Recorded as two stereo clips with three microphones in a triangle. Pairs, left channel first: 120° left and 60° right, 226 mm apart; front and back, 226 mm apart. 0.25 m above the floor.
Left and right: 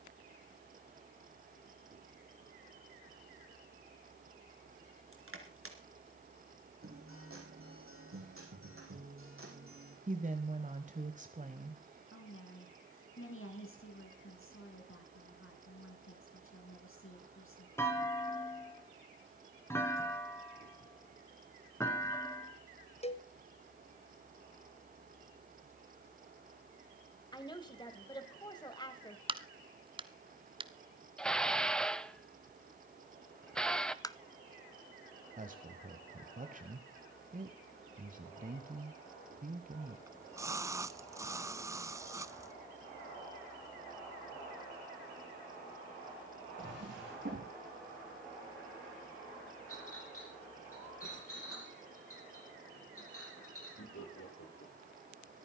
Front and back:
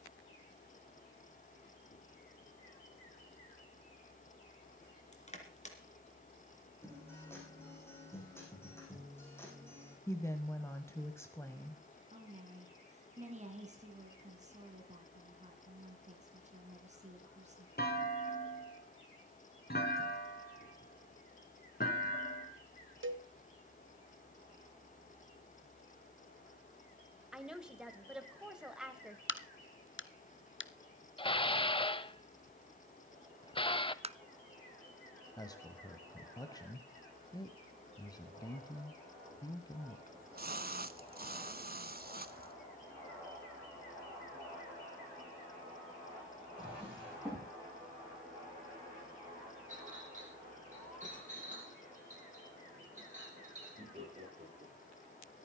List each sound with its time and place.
5.1 s crushing: 55° right, 3 m
6.8 s a guitar: 80° right, 6.5 m
10.1 s a woman speaking: 70° right, 1.3 m
12.1 s a woman speaking: 125° left, 3 m
17.8 s a clunk: 40° left, 3 m
23.0 s a cowbell: straight behind, 0.7 m
27.3 s a woman speaking: 100° left, 1.6 m
29.3 s a crack: straight ahead, 0.8 m
31.2 s dishes clattering: 35° left, 0.6 m
34.0 s tapping: 175° left, 0.5 m
35.4 s a man speaking: 60° right, 1.1 m
40.1 s a splash: 140° right, 0.6 m
46.6 s a drawer: 95° right, 10 m
49.7 s a clink: 125° left, 7.5 m
53.8 s laughter: 120° left, 7 m